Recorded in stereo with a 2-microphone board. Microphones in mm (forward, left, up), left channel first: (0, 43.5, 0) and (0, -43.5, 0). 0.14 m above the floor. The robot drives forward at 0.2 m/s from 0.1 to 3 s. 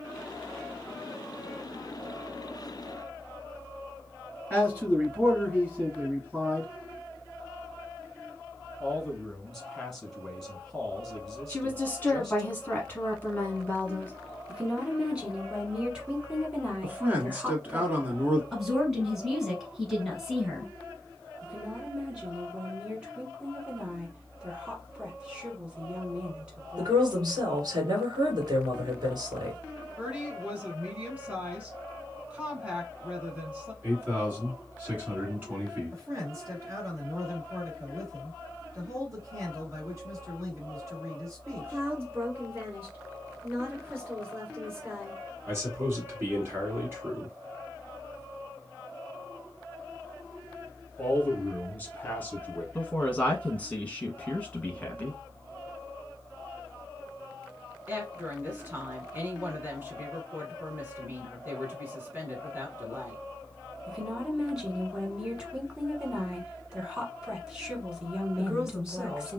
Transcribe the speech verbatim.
As to the reporter, he simply replied, all the rooms, passageways, and halls existed. She was disturbed by his threat to reprimand Baldos. You cannot imagine in one mere twinkling of an eye. A friend stepped out on the north. Absorbed in his music, he did not see her. You cannot imagine in one mere twinkling of an eye. Their hot breath shrivels a young man into a The girls themselves had never heard that their mother had been a slave. Bertie was of medium size, compact rather than eight thousand six hundred twenty feet. A friend stepped out on the northern portico with him to hold the candle by which Mister Lincoln was to read his speech. Clouds broke and vanished. Not a crystal was left in the sky. I suppose it to be entirely true. All the rooms, passageways. So far as I can see, she appears to be happy. If during this time any one of them should be reported for a misdemeanor, they were to be suspended without delay. You cannot imagine in one mere twinkling of an eye, their hot breath shrivels a young man. The girls themselves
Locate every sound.
4.5 s a man speaking: 15° right (ahead or behind), 1.6 m
8.8 s a man speaking: 5° left (ahead or behind), 1.1 m
11.5 s a woman speaking: 20° left (ahead or behind), 1.2 m
14.5 s a woman speaking: 15° right (ahead or behind), 1.3 m
16.8 s a man speaking: 20° right (ahead or behind), 1.3 m
18.5 s a woman speaking: 5° right (ahead or behind), 1.0 m
21.4 s a woman speaking: 10° right (ahead or behind), 1.3 m
26.8 s a woman speaking: 50° right (ahead or behind), 1.8 m
30.0 s a woman speaking: 15° right (ahead or behind), 1.2 m
33.8 s a man speaking: 20° right (ahead or behind), 1.8 m
35.9 s a man speaking: 35° right (ahead or behind), 1.9 m
41.6 s a woman speaking: 25° right (ahead or behind), 1.7 m
45.5 s a man speaking: 30° right (ahead or behind), 1.9 m
51.0 s a man speaking: 20° left (ahead or behind), 1.1 m
52.8 s a woman speaking: 15° left (ahead or behind), 1.0 m
57.9 s a woman speaking: 25° right (ahead or behind), 1.3 m
63.9 s a woman speaking: 10° right (ahead or behind), 1.3 m
68.4 s a woman speaking: 5° right (ahead or behind), 1.1 m